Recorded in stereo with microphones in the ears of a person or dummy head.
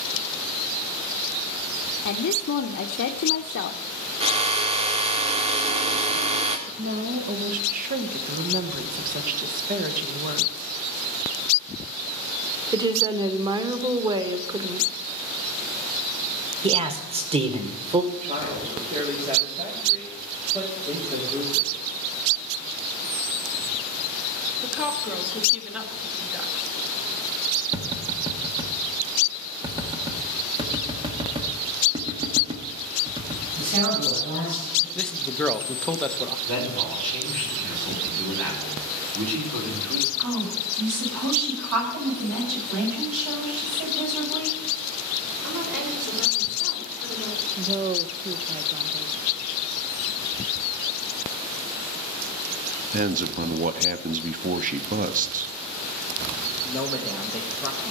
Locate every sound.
2.0 s a woman speaking: 65° left (ahead or behind), 0.7 m
4.2 s a drill: 35° right (ahead or behind), 0.8 m
6.7 s a woman speaking: 45° right (ahead or behind), 1.2 m
12.7 s a woman speaking: 25° right (ahead or behind), 0.9 m
16.6 s a man speaking: 30° right (ahead or behind), 1.0 m
18.1 s a man speaking: 25° right (ahead or behind), 3 m
24.6 s a woman speaking: 5° right (ahead or behind), 1.9 m
27.7 s tapping: 25° right (ahead or behind), 1.3 m
33.6 s a man speaking: 50° right (ahead or behind), 6 m
35.0 s a man speaking: 10° left (ahead or behind), 0.8 m
36.5 s a man speaking: 85° right, 4.5 m
40.2 s a woman speaking: 80° right, 5.5 m
45.4 s a woman speaking: 70° right (ahead or behind), 4 m
47.6 s a woman speaking: 25° right (ahead or behind), 0.5 m
52.9 s a man speaking: 40° right (ahead or behind), 0.5 m
56.6 s a man speaking: centre (ahead or behind), 1.3 m